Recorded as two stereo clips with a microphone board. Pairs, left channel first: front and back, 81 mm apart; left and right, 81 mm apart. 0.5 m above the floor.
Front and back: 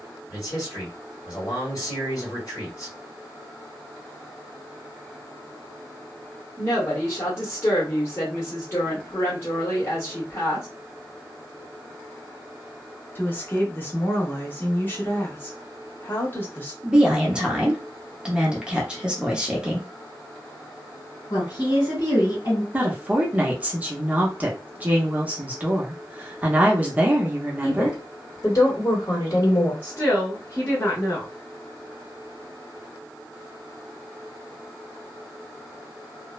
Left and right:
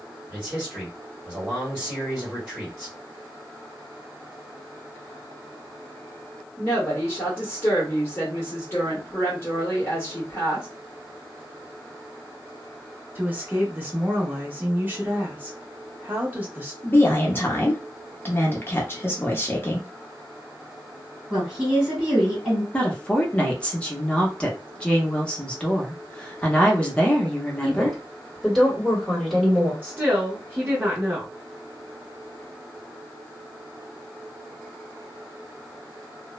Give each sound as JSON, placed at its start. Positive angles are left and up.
{"t": 0.3, "sound": "a man speaking", "azimuth_deg": -5, "distance_m": 1.5}
{"t": 6.6, "sound": "a woman speaking", "azimuth_deg": 40, "distance_m": 1.1}
{"t": 13.2, "sound": "a woman speaking", "azimuth_deg": -40, "distance_m": 0.9}
{"t": 16.8, "sound": "a woman speaking", "azimuth_deg": 115, "distance_m": 0.8}
{"t": 21.3, "sound": "a woman speaking", "azimuth_deg": -10, "distance_m": 1.7}
{"t": 22.7, "sound": "a woman speaking", "azimuth_deg": 145, "distance_m": 0.7}
{"t": 27.6, "sound": "a woman speaking", "azimuth_deg": 0, "distance_m": 1.8}
{"t": 29.8, "sound": "a woman speaking", "azimuth_deg": -45, "distance_m": 0.8}